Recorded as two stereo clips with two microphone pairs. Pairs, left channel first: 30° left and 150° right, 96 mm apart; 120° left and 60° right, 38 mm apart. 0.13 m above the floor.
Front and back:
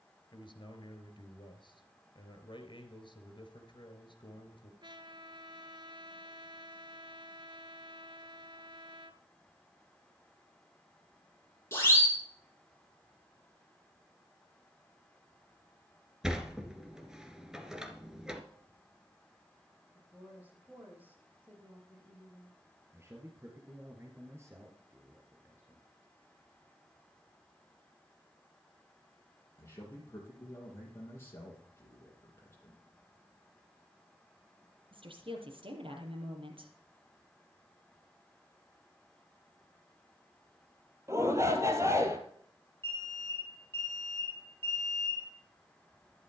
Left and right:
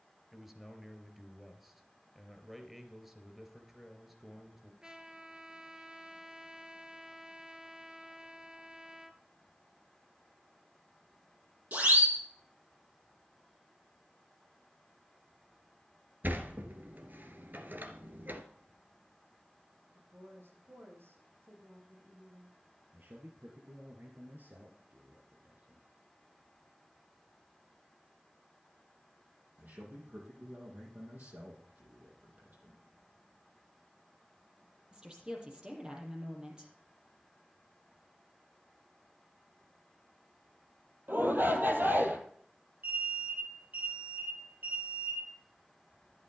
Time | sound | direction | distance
0.3 | a man speaking | 20° left | 3 m
4.8 | a trumpet | 130° right | 1.3 m
11.7 | a siren | 30° right | 5.5 m
16.2 | a sliding door | 70° right | 1.8 m
19.9 | a woman speaking | 80° right | 6.5 m
22.9 | a man speaking | 90° right | 2.5 m
29.6 | a man speaking | 30° right | 5 m
34.9 | a woman speaking | 130° right | 4 m
41.1 | a shout | 90° right | 3 m
42.8 | an alarm | 35° right | 7.5 m